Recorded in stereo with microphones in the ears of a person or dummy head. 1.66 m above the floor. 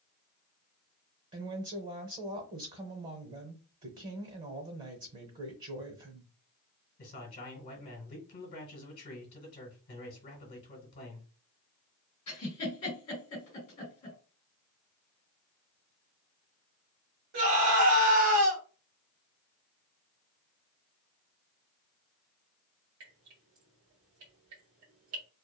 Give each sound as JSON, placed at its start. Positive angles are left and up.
{"t": 1.3, "sound": "a woman speaking", "side_deg": -40, "distance_m": 0.7}
{"t": 7.0, "sound": "a man speaking", "side_deg": 45, "distance_m": 1.3}
{"t": 12.3, "sound": "a giggle", "side_deg": 30, "distance_m": 1.6}
{"t": 17.3, "sound": "a scream", "side_deg": -65, "distance_m": 1.5}
{"t": 23.0, "sound": "dripping", "side_deg": -60, "distance_m": 1.0}